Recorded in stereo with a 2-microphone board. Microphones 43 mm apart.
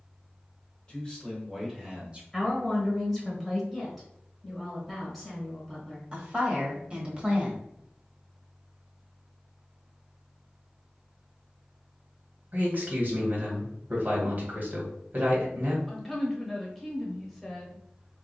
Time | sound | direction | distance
0.9 | a man speaking | 25° left (ahead or behind) | 1.1 m
2.3 | a woman speaking | centre (ahead or behind) | 1.2 m
3.7 | a woman speaking | centre (ahead or behind) | 1.7 m
6.1 | a woman speaking | 25° right (ahead or behind) | 1.2 m
12.5 | a man speaking | 45° right (ahead or behind) | 1.5 m
15.9 | a woman speaking | centre (ahead or behind) | 0.9 m